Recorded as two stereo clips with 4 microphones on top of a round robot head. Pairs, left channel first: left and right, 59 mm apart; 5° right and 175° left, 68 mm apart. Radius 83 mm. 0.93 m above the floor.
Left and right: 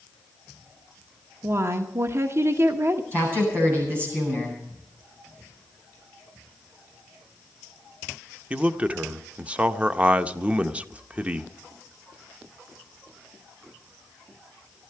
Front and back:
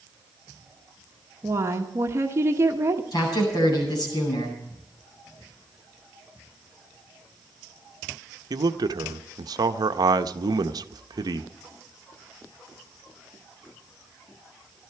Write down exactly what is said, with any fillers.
Why? What have you to get ready? He looked at her and saw her eyes luminous with pity.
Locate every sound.
1.4 s a woman speaking: 135° right, 1.2 m
3.1 s a woman speaking: 35° right, 8.5 m
8.5 s a man speaking: 160° right, 0.8 m